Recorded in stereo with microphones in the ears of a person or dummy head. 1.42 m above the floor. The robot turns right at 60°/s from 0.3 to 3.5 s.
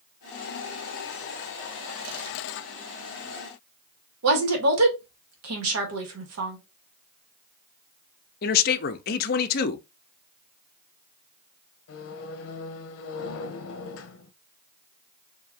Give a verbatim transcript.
Wasn't it bolted? Came sharply from Fong. In her stateroom, A twenty-two.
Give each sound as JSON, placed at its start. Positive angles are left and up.
{"t": 4.2, "sound": "a woman speaking", "side_deg": -80, "distance_m": 1.5}
{"t": 8.4, "sound": "a man speaking", "side_deg": 45, "distance_m": 0.5}
{"t": 11.9, "sound": "a squeak", "side_deg": 65, "distance_m": 0.7}